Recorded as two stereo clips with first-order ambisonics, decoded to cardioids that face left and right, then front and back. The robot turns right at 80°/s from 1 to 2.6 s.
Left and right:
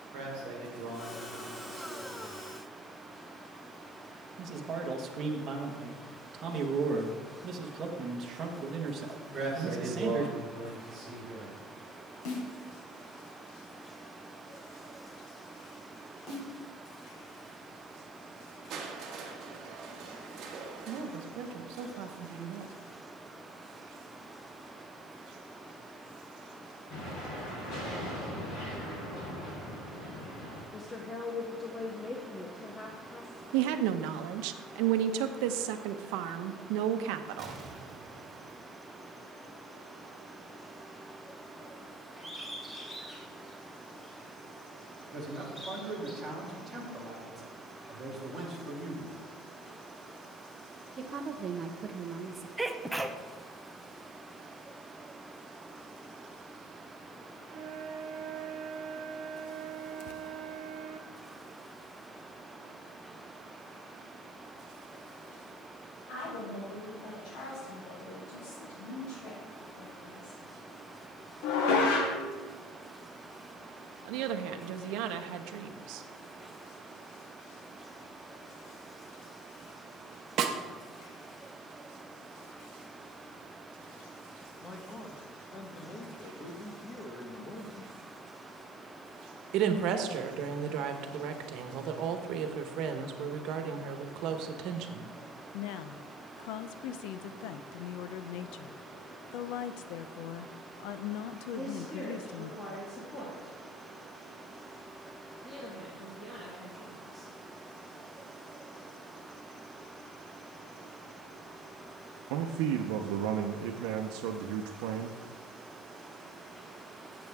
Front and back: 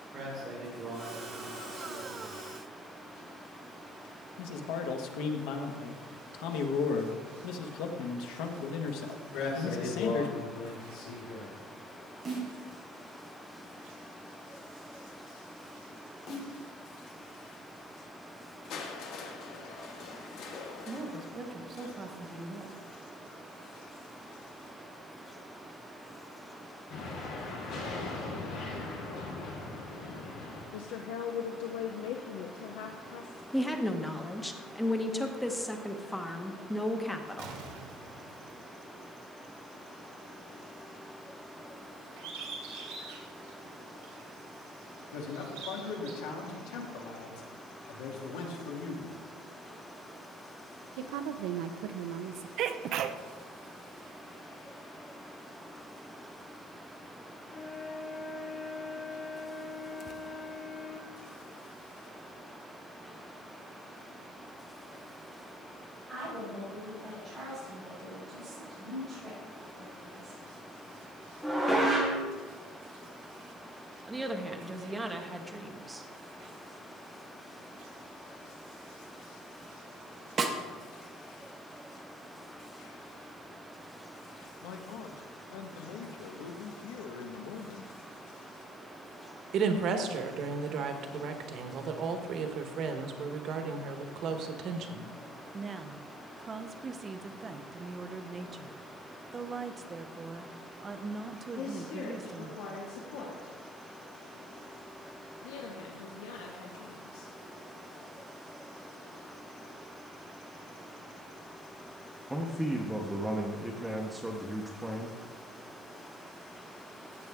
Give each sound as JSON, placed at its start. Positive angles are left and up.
{"t": 0.1, "sound": "a man speaking", "azimuth_deg": -105, "distance_m": 4.0}
{"t": 4.4, "sound": "a man speaking", "azimuth_deg": -25, "distance_m": 1.5}
{"t": 9.3, "sound": "a man speaking", "azimuth_deg": -5, "distance_m": 4.0}
{"t": 12.2, "sound": "a snare drum", "azimuth_deg": 105, "distance_m": 4.5}
{"t": 16.3, "sound": "a snare drum", "azimuth_deg": 40, "distance_m": 4.5}
{"t": 18.7, "sound": "crushing", "azimuth_deg": -35, "distance_m": 1.9}
{"t": 20.9, "sound": "a woman speaking", "azimuth_deg": -115, "distance_m": 1.2}
{"t": 26.9, "sound": "an explosion", "azimuth_deg": 45, "distance_m": 3.5}
{"t": 30.7, "sound": "a woman speaking", "azimuth_deg": 15, "distance_m": 0.8}
{"t": 33.5, "sound": "a woman speaking", "azimuth_deg": -85, "distance_m": 0.9}
{"t": 37.4, "sound": "an explosion", "azimuth_deg": -160, "distance_m": 1.5}
{"t": 42.2, "sound": "a bird", "azimuth_deg": 175, "distance_m": 3.0}
{"t": 45.1, "sound": "a man speaking", "azimuth_deg": -5, "distance_m": 3.0}
{"t": 51.0, "sound": "a woman speaking", "azimuth_deg": -155, "distance_m": 0.6}
{"t": 52.6, "sound": "a sneeze", "azimuth_deg": -175, "distance_m": 0.6}
{"t": 57.5, "sound": "a flute", "azimuth_deg": -65, "distance_m": 0.9}
{"t": 60.0, "sound": "tearing paper", "azimuth_deg": 65, "distance_m": 0.6}
{"t": 66.1, "sound": "a woman speaking", "azimuth_deg": 100, "distance_m": 5.5}
{"t": 71.4, "sound": "dishes clattering", "azimuth_deg": 95, "distance_m": 1.8}
{"t": 74.0, "sound": "a woman speaking", "azimuth_deg": -100, "distance_m": 0.8}
{"t": 80.4, "sound": "a snare drum", "azimuth_deg": -125, "distance_m": 0.9}
{"t": 84.6, "sound": "a man speaking", "azimuth_deg": 20, "distance_m": 1.3}
{"t": 89.5, "sound": "a woman speaking", "azimuth_deg": -130, "distance_m": 1.1}
{"t": 95.5, "sound": "a woman speaking", "azimuth_deg": 105, "distance_m": 0.6}
{"t": 101.5, "sound": "a woman speaking", "azimuth_deg": 25, "distance_m": 2.0}
{"t": 105.4, "sound": "a woman speaking", "azimuth_deg": 0, "distance_m": 1.7}
{"t": 112.3, "sound": "a man speaking", "azimuth_deg": -95, "distance_m": 0.8}